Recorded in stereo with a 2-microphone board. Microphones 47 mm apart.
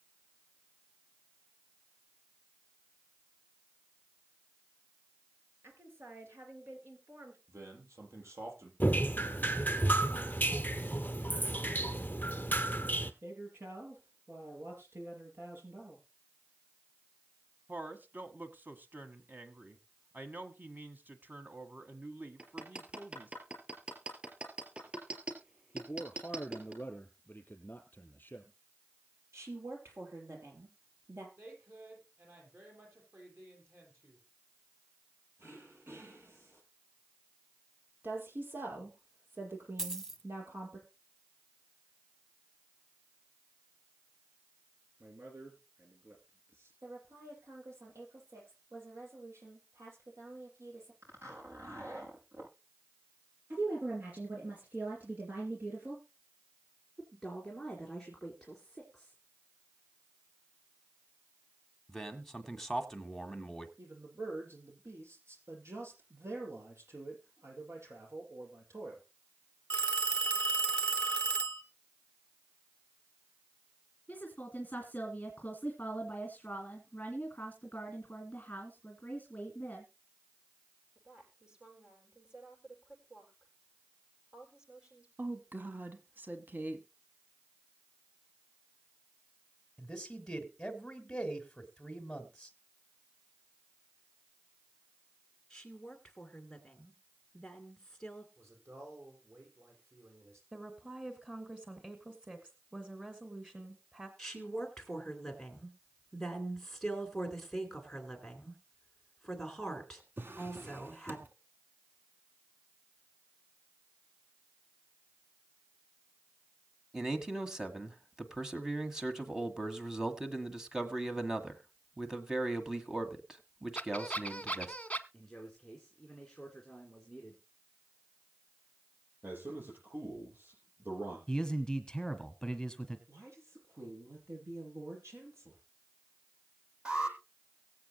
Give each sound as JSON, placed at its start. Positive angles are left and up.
{"t": 5.6, "sound": "a woman speaking", "side_deg": -70, "distance_m": 4.5}
{"t": 7.5, "sound": "a man speaking", "side_deg": -80, "distance_m": 5.5}
{"t": 8.8, "sound": "dripping", "side_deg": 40, "distance_m": 0.9}
{"t": 13.2, "sound": "a man speaking", "side_deg": -60, "distance_m": 6.5}
{"t": 17.7, "sound": "a woman speaking", "side_deg": -40, "distance_m": 1.3}
{"t": 22.4, "sound": "hammering", "side_deg": -25, "distance_m": 4.0}
{"t": 25.7, "sound": "a man speaking", "side_deg": 40, "distance_m": 3.0}
{"t": 29.3, "sound": "a woman speaking", "side_deg": -75, "distance_m": 5.0}
{"t": 31.4, "sound": "a woman speaking", "side_deg": -60, "distance_m": 7.0}
{"t": 35.4, "sound": "throat clearing", "side_deg": -60, "distance_m": 6.0}
{"t": 38.0, "sound": "a woman speaking", "side_deg": -50, "distance_m": 5.0}
{"t": 39.8, "sound": "a dropped coin", "side_deg": -10, "distance_m": 1.1}
{"t": 45.0, "sound": "a man speaking", "side_deg": -65, "distance_m": 2.5}
{"t": 46.8, "sound": "a woman speaking", "side_deg": -80, "distance_m": 6.5}
{"t": 51.0, "sound": "a zipper", "side_deg": -90, "distance_m": 7.5}
{"t": 53.5, "sound": "a woman speaking", "side_deg": -40, "distance_m": 3.0}
{"t": 57.0, "sound": "a woman speaking", "side_deg": 10, "distance_m": 3.0}
{"t": 61.9, "sound": "a man speaking", "side_deg": 5, "distance_m": 1.6}
{"t": 63.8, "sound": "a man speaking", "side_deg": -80, "distance_m": 6.0}
{"t": 69.7, "sound": "a phone ringing", "side_deg": 20, "distance_m": 1.8}
{"t": 74.1, "sound": "a woman speaking", "side_deg": 35, "distance_m": 2.5}
{"t": 81.0, "sound": "a woman speaking", "side_deg": -20, "distance_m": 8.0}
{"t": 85.2, "sound": "a woman speaking", "side_deg": -45, "distance_m": 1.3}
{"t": 89.8, "sound": "a man speaking", "side_deg": 10, "distance_m": 1.7}
{"t": 95.5, "sound": "a woman speaking", "side_deg": 15, "distance_m": 2.5}
{"t": 98.4, "sound": "a man speaking", "side_deg": -60, "distance_m": 7.5}
{"t": 100.5, "sound": "a woman speaking", "side_deg": -20, "distance_m": 1.6}
{"t": 104.2, "sound": "a woman speaking", "side_deg": 5, "distance_m": 3.5}
{"t": 110.2, "sound": "a drawer", "side_deg": -55, "distance_m": 1.1}
{"t": 116.9, "sound": "a man speaking", "side_deg": -15, "distance_m": 1.5}
{"t": 123.8, "sound": "a squeak", "side_deg": 30, "distance_m": 0.9}
{"t": 125.1, "sound": "a man speaking", "side_deg": 10, "distance_m": 2.5}
{"t": 129.2, "sound": "a man speaking", "side_deg": -45, "distance_m": 5.5}
{"t": 131.3, "sound": "a man speaking", "side_deg": 15, "distance_m": 1.1}
{"t": 133.1, "sound": "a woman speaking", "side_deg": -75, "distance_m": 7.0}
{"t": 136.8, "sound": "an alarm", "side_deg": -20, "distance_m": 8.0}